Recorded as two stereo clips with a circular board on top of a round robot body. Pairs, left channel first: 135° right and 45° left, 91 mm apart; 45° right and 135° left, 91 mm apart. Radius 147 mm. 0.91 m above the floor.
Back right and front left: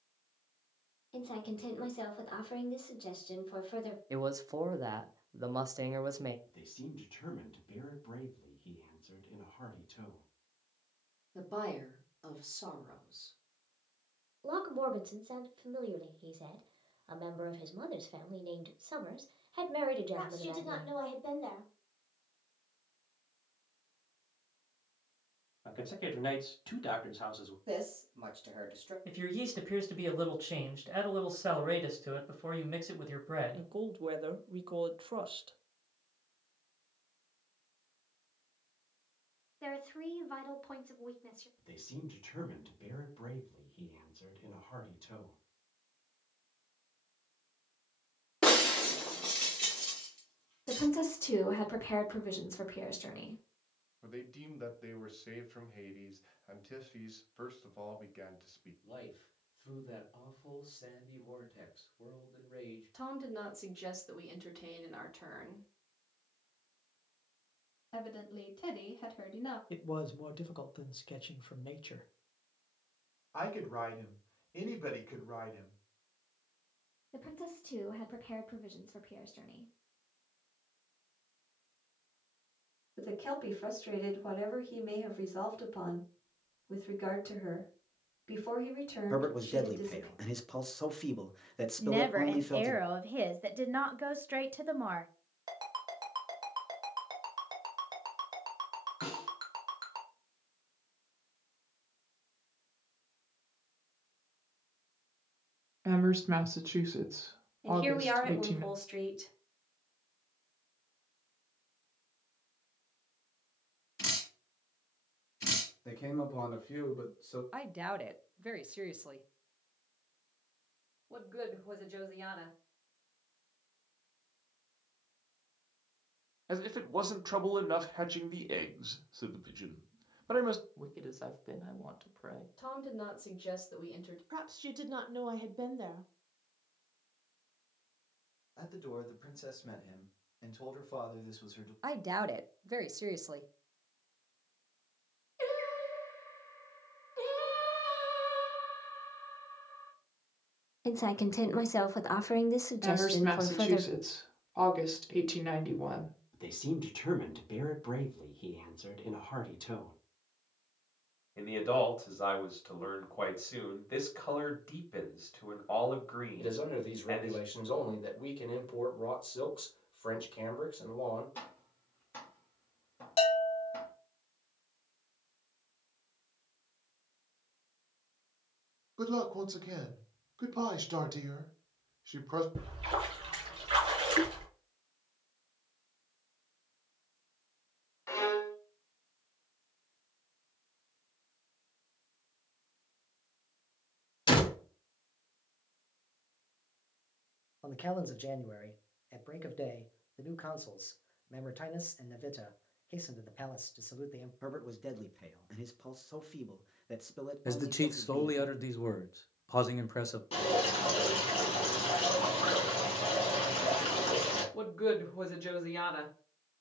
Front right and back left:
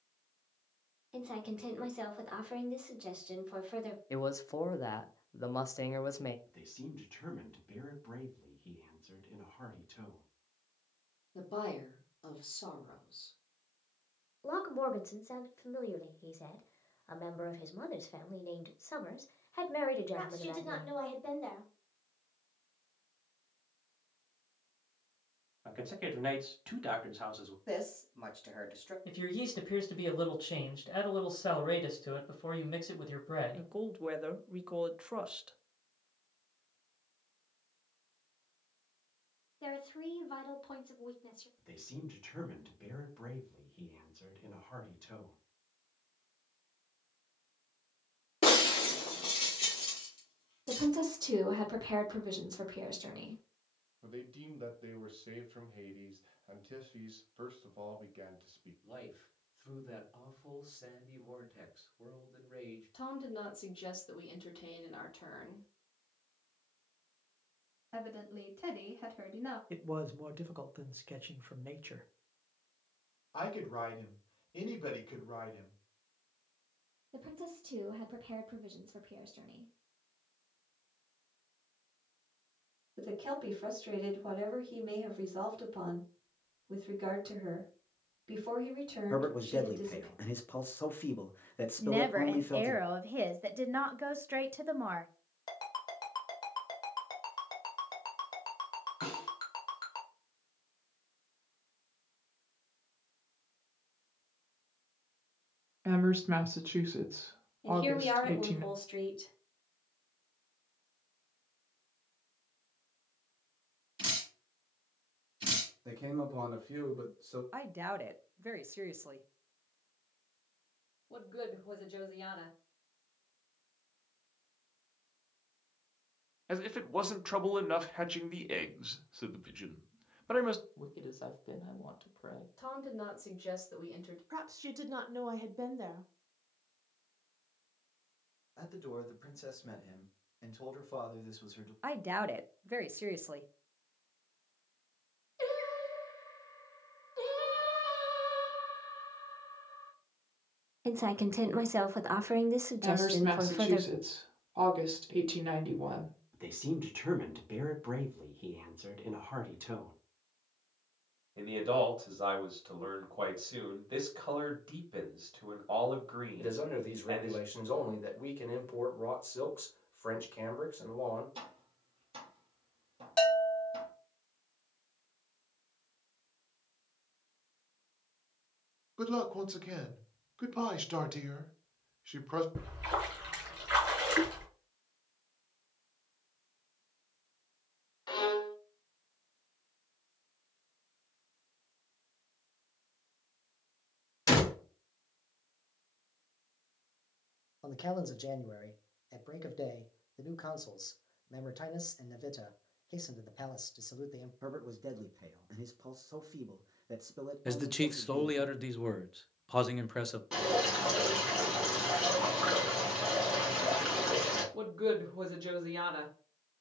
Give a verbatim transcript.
Hence, I content myself with offering this suggestion for further. It was for that the Mustanger was made. They seem determined to bear it bravely, he answered in a hearty tone. The buyer of sorrows. Locke Morganson sounded familiarly, he said. A member of his mother's family named Summers had married a gentleman of that name. Perhaps you did not know I had been there. On consecutive nights, two doctors' houses. This, much to her distress. If your yeast appears to be a little changed, add a little saleratus to it before you mix it with your bread. In cold weather, we call it frost. There are three vital points of weakness. They seem determined to bear it bravely, he answered in a hearty tone. The princess, too, had prepared provisions for Pierre's journey. For they deemed that they were saved from Hades, and Tiphys first of all began to speak. Life, through that awful sandy vortex, whirled in rage. Tom did not suggest that we entertain in our turn. Evidently, Teddy had heard enough. It was more difficult than sketching from nature. I could ride him. Anybody could ride him. The princess, too, had prepared provisions for Pierre's journey. But the Kelpie frustrated whatever he may have resolved upon with regard to her. Before he returned, Herbert was deadly pale, and his pulse so feeble that Spilett never only an felt arrow of his that did not go straight to the mark. Amherst, Massachusetts. And August, here we are at Wimpole Street. They came upon a few, but so... I doubt it. Very seriously. What good was a Josiana? As if it wasn't trouble enough hatching the eggs, said the pigeon. But I must... Wicked as I've been, I want to pray. Tom did not suggest that we entered... Perhaps you did not know I had been there. At the door, the princess met him, and told her father this was her... I doubt it. Very seriously. Hence, I content myself with offering this suggestion for further... Massachusetts, August, eighteen ninety-one. They seem determined to bear it bravely, he answered in a hearty tone. In the adult, as I was to learn quite soon, this color deepens to an olive green. It is under these regulations only that we can import wrought silks, French cambrics, and lawn. Good luck once again. Goodbye, Star dear. She pressed... On the calends of January, at break of day, the new consuls, Mamertinus and Navita, hastened to the palace to salute the emperor. Herbert was deadly pale, and his pulse so feeble that Spilett... As the chief slowly uttered these words, pausing impressive... What good was a Josiana?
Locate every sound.
1.1 s a woman speaking: 145° right, 1.5 m
4.1 s a man speaking: straight ahead, 0.6 m
6.5 s a woman speaking: 115° right, 1.7 m
11.3 s a woman speaking: 50° right, 1.1 m
14.4 s a woman speaking: 15° left, 0.8 m
20.1 s a woman speaking: 125° right, 1.7 m
25.6 s a man speaking: 150° right, 1.8 m
27.7 s a man speaking: 50° left, 1.0 m
29.1 s a man speaking: 25° right, 1.1 m
33.5 s a woman speaking: 55° left, 0.6 m
39.6 s a woman speaking: 60° right, 1.3 m
41.6 s a woman speaking: 120° right, 1.6 m
48.4 s breaking glass: 55° right, 0.6 m
50.7 s a woman speaking: 165° left, 1.2 m
54.0 s a man speaking: 135° left, 1.2 m
58.8 s a man speaking: 140° right, 1.8 m
62.9 s a woman speaking: 45° right, 0.9 m
67.9 s a woman speaking: 165° right, 1.7 m
69.7 s a man speaking: 160° right, 0.6 m
73.3 s a man speaking: 70° right, 1.2 m
77.1 s a woman speaking: 150° left, 0.6 m
83.0 s a woman speaking: 155° left, 1.7 m
89.1 s a man speaking: 55° right, 0.9 m
91.8 s a woman speaking: 90° left, 0.6 m
95.5 s a ringtone: straight ahead, 0.8 m
99.0 s a snare drum: 135° right, 1.8 m
105.8 s a woman speaking: 85° left, 0.6 m
107.6 s a woman speaking: 40° right, 1.3 m
114.0 s dripping: 165° left, 1.5 m
115.8 s a man speaking: 175° left, 1.1 m
117.5 s a woman speaking: 105° left, 0.6 m
121.1 s a woman speaking: 30° right, 1.1 m
126.5 s a man speaking: 55° left, 0.8 m
130.8 s a woman speaking: 40° right, 0.9 m
132.6 s a woman speaking: 110° right, 1.4 m
134.3 s a woman speaking: 85° left, 0.7 m
138.6 s a man speaking: 95° right, 1.4 m
141.8 s a woman speaking: 75° left, 0.5 m
145.4 s singing: 85° right, 1.0 m
150.8 s a woman speaking: 175° right, 0.6 m
152.8 s a woman speaking: 135° left, 0.9 m
156.3 s a woman speaking: 155° right, 1.5 m
161.4 s a man speaking: 165° left, 1.8 m
166.4 s a man speaking: 110° right, 1.4 m
171.3 s tapping: 155° left, 0.8 m
173.2 s a bell: 125° right, 0.5 m
179.0 s a man speaking: 60° left, 1.0 m
182.6 s a splash: 75° left, 1.2 m
188.1 s a violin: 80° right, 0.6 m
194.3 s a door slam: 100° right, 1.2 m
197.6 s a man speaking: 70° right, 0.8 m
204.4 s a man speaking: 130° left, 0.6 m
207.4 s a man speaking: 130° right, 0.6 m
210.3 s dripping: 140° right, 1.3 m
214.5 s a woman speaking: 165° left, 1.2 m